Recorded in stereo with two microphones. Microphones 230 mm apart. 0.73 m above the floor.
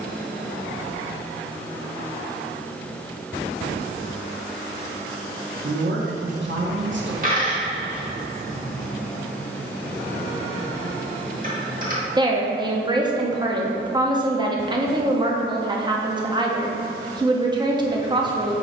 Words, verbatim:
Work in the following state. There, they embraced and parted, promising that if anything remarkable had happened to either, he would return to the crossroads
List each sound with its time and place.
5.6 s a woman speaking: 55° right (ahead or behind), 0.8 m
7.2 s a dropped coin: 40° right (ahead or behind), 1.1 m
12.2 s a woman speaking: 20° right (ahead or behind), 0.6 m